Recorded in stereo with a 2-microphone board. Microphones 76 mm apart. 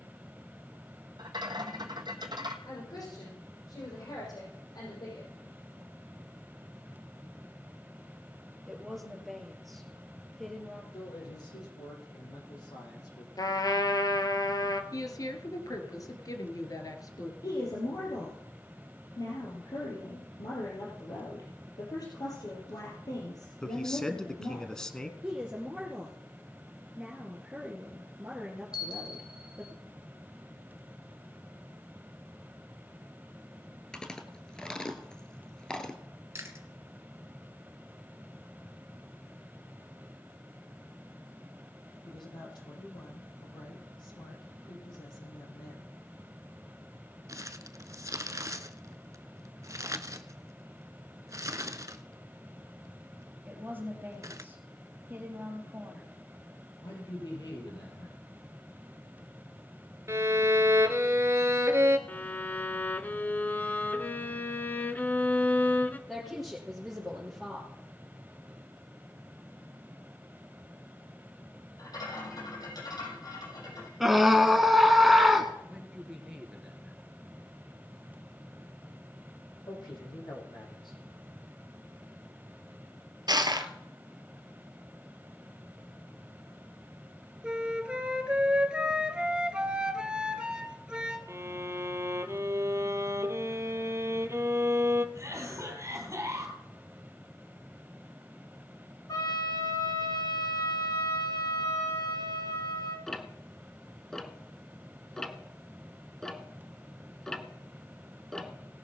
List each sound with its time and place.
1.2 s a rattle: 70° right (ahead or behind), 1.6 m
2.6 s a woman speaking: 60° left (ahead or behind), 6 m
8.7 s a woman speaking: centre (ahead or behind), 3 m
10.9 s a man speaking: 65° left (ahead or behind), 5 m
13.4 s a trumpet: 55° left (ahead or behind), 1.1 m
14.9 s a woman speaking: 50° left (ahead or behind), 2 m
17.4 s a woman speaking: 55° left (ahead or behind), 3.5 m
23.6 s a man speaking: 10° left (ahead or behind), 1.1 m
25.2 s a woman speaking: 15° right (ahead or behind), 2 m
28.7 s a bell: 55° left (ahead or behind), 5 m
33.9 s chewing: 10° left (ahead or behind), 1.3 m
36.4 s chewing: 35° right (ahead or behind), 2 m
42.0 s a woman speaking: 70° left (ahead or behind), 6 m
47.3 s crumpling: 45° right (ahead or behind), 0.7 m
53.5 s a woman speaking: 25° right (ahead or behind), 3.5 m
56.8 s a man speaking: 70° left (ahead or behind), 4.5 m
60.1 s a violin: 40° right (ahead or behind), 0.9 m
62.1 s a violin: 25° left (ahead or behind), 0.6 m
66.1 s a woman speaking: 5° right (ahead or behind), 3 m
71.8 s a rattle: 55° left (ahead or behind), 5 m
74.0 s a scream: centre (ahead or behind), 1.2 m
75.7 s a man speaking: 10° right (ahead or behind), 2.5 m
79.7 s a man speaking: 75° left (ahead or behind), 6 m
83.3 s crushing: 65° right (ahead or behind), 1.1 m
87.4 s a flute: 10° right (ahead or behind), 1.2 m
91.3 s a violin: 40° right (ahead or behind), 0.7 m
95.2 s a cough: 35° right (ahead or behind), 3.5 m
99.1 s a trumpet: 60° left (ahead or behind), 5.5 m
103.1 s ticking: 5° left (ahead or behind), 1.1 m